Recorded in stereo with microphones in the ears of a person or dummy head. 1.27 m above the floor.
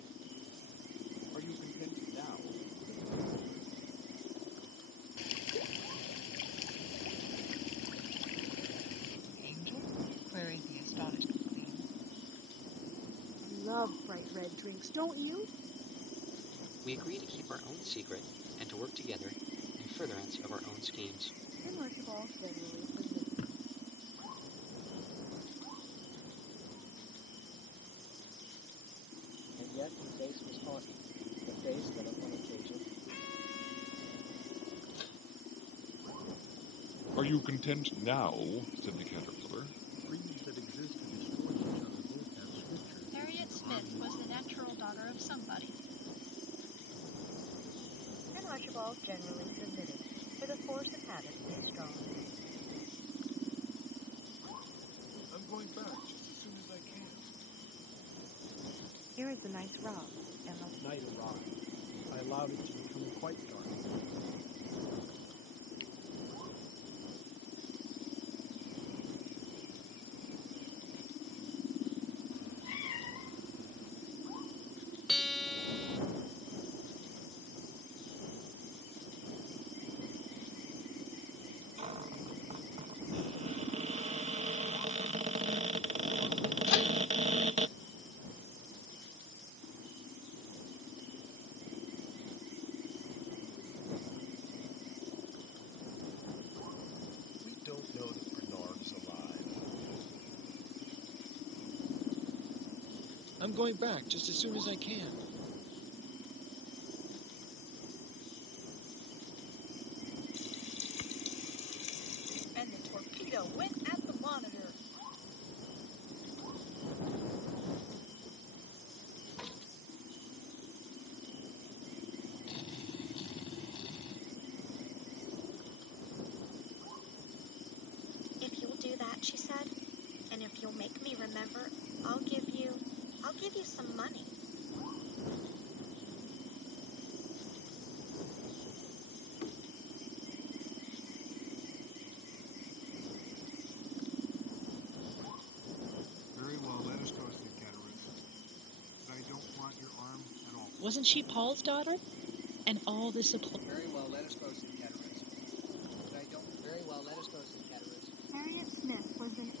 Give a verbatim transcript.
Are you content now? Angel? queried the astonished queen. I love bright red drinks, don't you? We agree to keep our own secret and to work together in furtherance of our own schemes. And worst of all, federally, isn't it? And yet the face was haunting. The face that on one occasion... Are you content now? Said the caterpillar. Dreams that exist to destroy each other both have scripture. Harriet Smith was the natural daughter of somebody. And Archibald generally submitted, for the force of habit is strong. I'm going back just as soon as I can. Here is a nice rock, and the night arrived. I allowed it to become quite dark. I'm going back just as soon as I can. And the torpedo went at the monitor. If you'll do that, she said, and if you'll make me remember, I'll give you... I'll give you some money. Very well, let us go, said Catarus. But I don't want your arm at all. Wasn't she Paul's daughter? And all this applause. Very well, let us go, said Catarus. But I don't. Very well, let us go, said Catarus. Harriet Smith was an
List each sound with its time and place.
1.3 s a man speaking: 50° left (ahead or behind)
5.2 s a bird: 85° left
9.3 s a woman speaking: 10° left (ahead or behind)
13.4 s a woman speaking: 20° right (ahead or behind)
16.8 s a man speaking: 5° left (ahead or behind)
21.6 s a woman speaking: 20° right (ahead or behind)
23.4 s a thud: 40° left (ahead or behind)
29.6 s a man speaking: 25° left (ahead or behind)
33.1 s a violin: 65° left (ahead or behind)
34.9 s a microwave: 70° left (ahead or behind)
37.2 s a man speaking: 35° left (ahead or behind)
40.1 s a man speaking: 75° left (ahead or behind)
43.1 s a woman speaking: 85° left
48.3 s a woman speaking: 5° right (ahead or behind)
55.3 s a man speaking: 45° left (ahead or behind)
59.2 s a woman speaking: 10° right (ahead or behind)
60.8 s a man speaking: 45° left (ahead or behind)
65.8 s a finger snap: 25° left (ahead or behind)
72.3 s a cat meowing: 75° left (ahead or behind)
75.1 s a guitar: centre (ahead or behind)
81.8 s a cupboard door: 35° right (ahead or behind)
86.7 s a microwave: 60° left (ahead or behind)
97.4 s a man speaking: 20° left (ahead or behind)
103.4 s a man speaking: 30° right (ahead or behind)
110.3 s a running tap: 35° left (ahead or behind)
112.5 s a woman speaking: 60° left (ahead or behind)
119.4 s a crack: 5° left (ahead or behind)
122.5 s an explosion: 25° left (ahead or behind)
128.4 s a woman speaking: 65° left (ahead or behind)
139.4 s knocking: 30° left (ahead or behind)
146.4 s a man speaking: 45° left (ahead or behind)
150.8 s a woman speaking: 30° right (ahead or behind)
153.7 s a man speaking: 55° left (ahead or behind)
156.6 s a man speaking: 30° left (ahead or behind)
158.3 s a woman speaking: 15° right (ahead or behind)